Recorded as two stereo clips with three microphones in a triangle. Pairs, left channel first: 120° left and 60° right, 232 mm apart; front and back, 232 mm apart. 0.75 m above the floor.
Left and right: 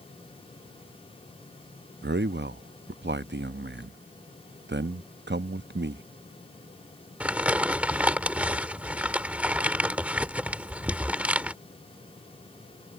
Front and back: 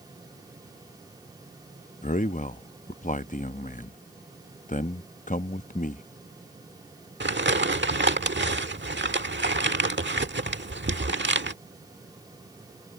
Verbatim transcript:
"Very well," replied the young man. "Then come with me."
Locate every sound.
2.0 s a man speaking: 45° right
7.2 s crumpling: 145° right